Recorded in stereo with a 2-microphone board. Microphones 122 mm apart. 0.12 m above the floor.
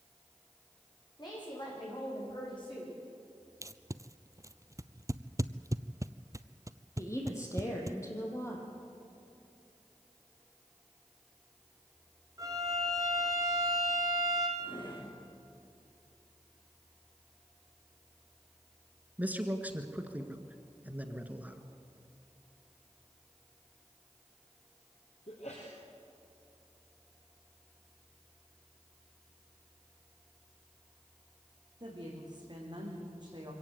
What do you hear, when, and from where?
1.2 s a woman speaking: 35° left (ahead or behind), 8.5 m; by 3.0 s 40° left (ahead or behind), 8 m
3.6 s tape being pulled: 25° right (ahead or behind), 0.6 m
7.0 s a woman speaking: 25° left (ahead or behind), 4.5 m
12.4 s a violin: 30° right (ahead or behind), 3 m
14.6 s a drawer: 40° left (ahead or behind), 5 m
19.2 s a man speaking: 15° right (ahead or behind), 1.6 m
25.3 s a sneeze: 65° left (ahead or behind), 3.5 m
31.8 s a woman speaking: 35° right (ahead or behind), 6.5 m